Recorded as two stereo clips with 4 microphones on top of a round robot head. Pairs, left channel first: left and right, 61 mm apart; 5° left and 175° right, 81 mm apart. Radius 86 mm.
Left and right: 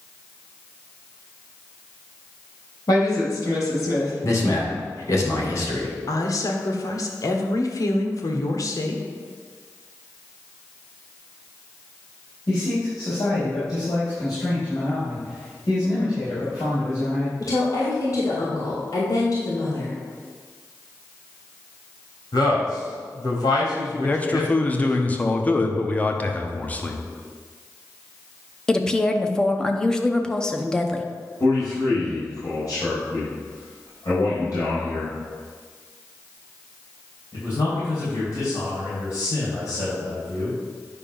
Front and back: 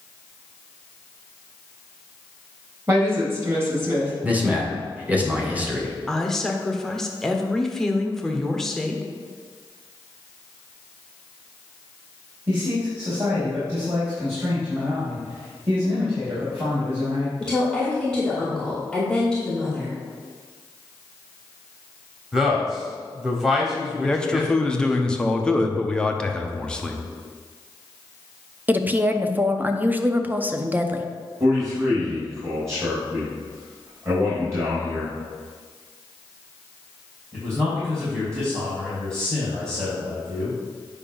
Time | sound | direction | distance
2.9 | a woman speaking | 125° left | 4 m
4.2 | a man speaking | 115° left | 2 m
6.1 | a woman speaking | 85° left | 1.4 m
12.5 | a man speaking | 120° left | 3.5 m
17.4 | a woman speaking | 85° left | 2 m
22.3 | a man speaking | 100° left | 2.5 m
24.0 | a man speaking | 70° left | 1.0 m
28.7 | a woman speaking | 150° left | 0.8 m
31.4 | a man speaking | 125° left | 4 m
37.3 | a man speaking | 130° left | 3.5 m